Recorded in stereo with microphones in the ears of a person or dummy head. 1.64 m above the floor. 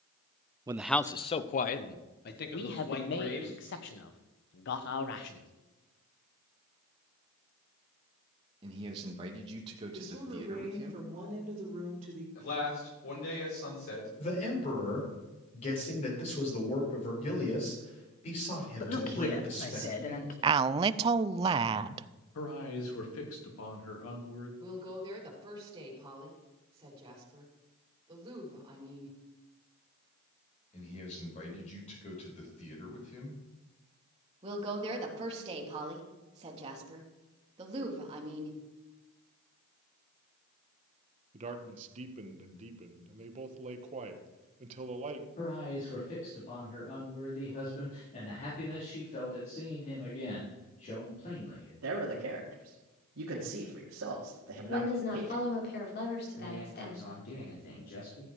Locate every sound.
0.7 s a man speaking: 20° right (ahead or behind), 0.5 m; by 3.5 s 65° left (ahead or behind), 2.5 m
2.5 s a man speaking: 65° left (ahead or behind), 1.4 m
8.6 s a man speaking: 35° right (ahead or behind), 1.5 m
9.9 s a woman speaking: 40° right (ahead or behind), 4 m
12.3 s a man speaking: 75° left (ahead or behind), 8 m
14.2 s a man speaking: 40° left (ahead or behind), 6.5 m
18.8 s a man speaking: 40° left (ahead or behind), 2 m
20.4 s a man speaking: 30° right (ahead or behind), 0.5 m
22.4 s a man speaking: 85° left, 3.5 m
24.6 s a woman speaking: 25° right (ahead or behind), 5.5 m
30.7 s a man speaking: 40° left (ahead or behind), 6 m
34.4 s a woman speaking: 30° right (ahead or behind), 3 m
41.3 s a man speaking: 40° right (ahead or behind), 1.5 m
45.4 s a man speaking: 45° left (ahead or behind), 4.5 m
51.8 s a man speaking: 85° right, 2 m
54.7 s a woman speaking: 60° left (ahead or behind), 5.5 m
56.4 s a man speaking: 55° left (ahead or behind), 5 m